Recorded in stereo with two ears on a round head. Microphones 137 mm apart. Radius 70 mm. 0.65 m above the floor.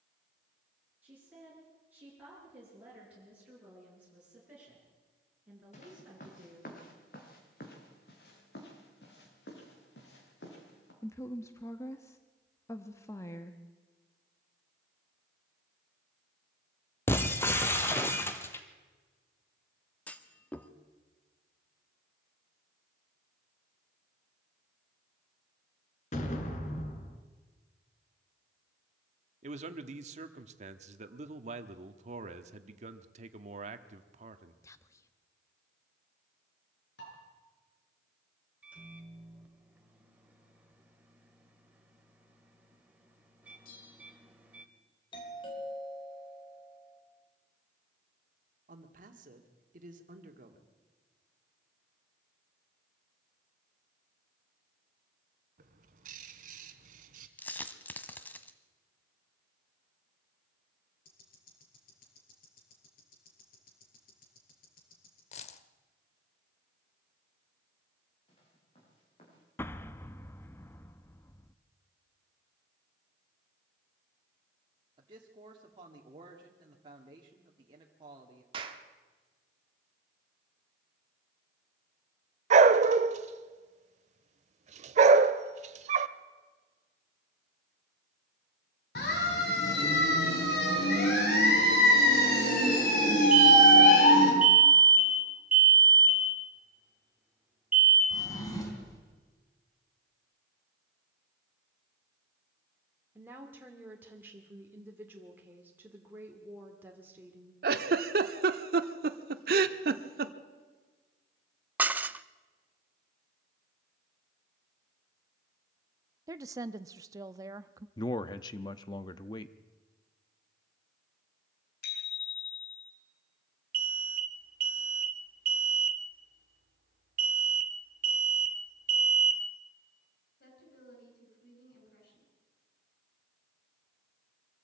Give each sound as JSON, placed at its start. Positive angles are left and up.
{"t": 1.0, "sound": "a woman speaking", "side_deg": -10, "distance_m": 9.5}
{"t": 5.7, "sound": "footsteps", "side_deg": 45, "distance_m": 4.0}
{"t": 11.0, "sound": "a woman speaking", "side_deg": 20, "distance_m": 1.0}
{"t": 17.1, "sound": "breaking glass", "side_deg": 15, "distance_m": 1.7}
{"t": 20.1, "sound": "a clunk", "side_deg": 10, "distance_m": 1.2}
{"t": 26.1, "sound": "an explosion", "side_deg": 55, "distance_m": 2.5}
{"t": 29.4, "sound": "a man speaking", "side_deg": -50, "distance_m": 1.2}
{"t": 34.6, "sound": "whispering", "side_deg": 20, "distance_m": 0.8}
{"t": 37.0, "sound": "dishes clattering", "side_deg": 80, "distance_m": 8.5}
{"t": 38.6, "sound": "a microwave", "side_deg": -10, "distance_m": 2.5}
{"t": 43.6, "sound": "a bell", "side_deg": 65, "distance_m": 2.5}
{"t": 45.1, "sound": "a doorbell", "side_deg": 30, "distance_m": 4.0}
{"t": 48.7, "sound": "a man speaking", "side_deg": -55, "distance_m": 2.0}
{"t": 55.6, "sound": "a bird", "side_deg": -55, "distance_m": 1.5}
{"t": 57.4, "sound": "a dropped coin", "side_deg": 10, "distance_m": 1.0}
{"t": 61.0, "sound": "ticking", "side_deg": 65, "distance_m": 4.5}
{"t": 65.3, "sound": "a dropped coin", "side_deg": 40, "distance_m": 1.0}
{"t": 68.3, "sound": "footsteps", "side_deg": 35, "distance_m": 10.0}
{"t": 69.6, "sound": "an explosion", "side_deg": 15, "distance_m": 0.7}
{"t": 75.0, "sound": "a man speaking", "side_deg": -30, "distance_m": 1.7}
{"t": 78.5, "sound": "a clap", "side_deg": -35, "distance_m": 1.4}
{"t": 82.5, "sound": "a dog barking", "side_deg": -50, "distance_m": 0.9}
{"t": 89.0, "sound": "a siren", "side_deg": 75, "distance_m": 5.5}
{"t": 93.3, "sound": "a fire alarm", "side_deg": -10, "distance_m": 3.5}
{"t": 98.1, "sound": "a drawer", "side_deg": 20, "distance_m": 3.5}
{"t": 103.2, "sound": "a woman speaking", "side_deg": -15, "distance_m": 2.0}
{"t": 107.6, "sound": "a giggle", "side_deg": -70, "distance_m": 1.0}
{"t": 111.8, "sound": "dishes clattering", "side_deg": -10, "distance_m": 0.5}
{"t": 116.3, "sound": "a woman speaking", "side_deg": -20, "distance_m": 0.6}
{"t": 118.0, "sound": "a man speaking", "side_deg": 25, "distance_m": 0.7}
{"t": 121.8, "sound": "a bicycle bell", "side_deg": 65, "distance_m": 5.0}
{"t": 123.7, "sound": "an alarm", "side_deg": -55, "distance_m": 0.9}
{"t": 130.4, "sound": "a woman speaking", "side_deg": 75, "distance_m": 9.5}